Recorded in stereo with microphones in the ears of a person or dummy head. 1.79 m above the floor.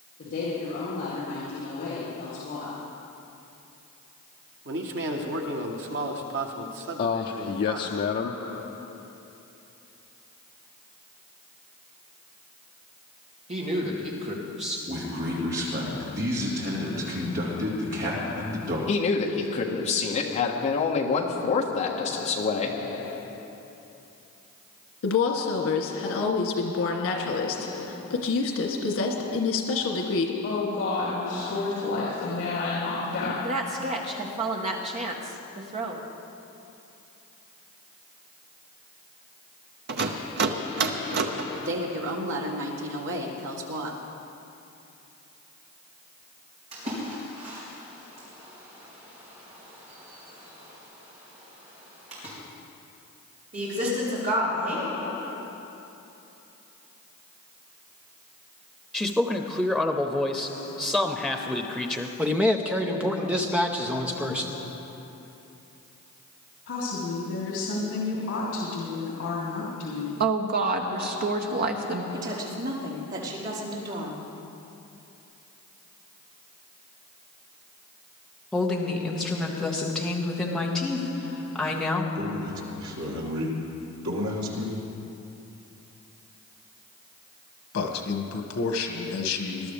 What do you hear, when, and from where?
0.2 s a woman speaking: 60° left (ahead or behind), 3.5 m
4.7 s a man speaking: 55° right (ahead or behind), 1.1 m
7.0 s a man speaking: 50° left (ahead or behind), 0.5 m
13.5 s a man speaking: 30° right (ahead or behind), 2 m
14.9 s a man speaking: 50° right (ahead or behind), 3.5 m
18.9 s a man speaking: 40° left (ahead or behind), 1.5 m
25.0 s a woman speaking: 75° left (ahead or behind), 2.5 m
30.4 s a woman speaking: 65° left (ahead or behind), 3.5 m
33.4 s a woman speaking: 30° right (ahead or behind), 1.0 m
39.9 s a rattle: 55° right (ahead or behind), 0.8 m
41.5 s a woman speaking: 65° right (ahead or behind), 1.7 m
46.7 s a splash: 35° right (ahead or behind), 4.5 m
53.5 s a woman speaking: 35° right (ahead or behind), 5 m
58.9 s a man speaking: 10° right (ahead or behind), 0.5 m
62.2 s a man speaking: 5° right (ahead or behind), 0.7 m
66.7 s a woman speaking: 80° left, 3.5 m
70.2 s a woman speaking: 45° right (ahead or behind), 1.0 m
72.1 s a woman speaking: 55° right (ahead or behind), 3.5 m
78.5 s a woman speaking: 5° left (ahead or behind), 1.6 m
82.2 s a man speaking: 70° right (ahead or behind), 2 m
87.7 s a man speaking: 85° left, 1.9 m